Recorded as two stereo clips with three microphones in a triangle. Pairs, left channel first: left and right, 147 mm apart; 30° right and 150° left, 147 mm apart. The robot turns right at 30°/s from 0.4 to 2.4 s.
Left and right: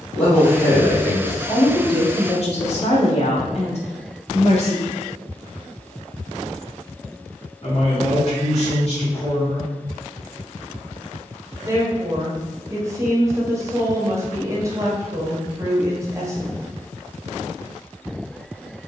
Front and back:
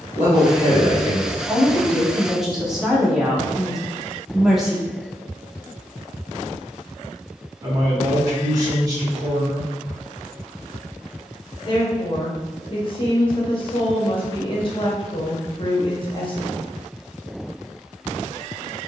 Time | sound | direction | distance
0.1 | a man speaking | 5° left | 1.9 m
1.5 | a woman speaking | 35° left | 1.1 m
7.6 | a man speaking | 100° left | 1.6 m
11.7 | a woman speaking | 35° right | 1.0 m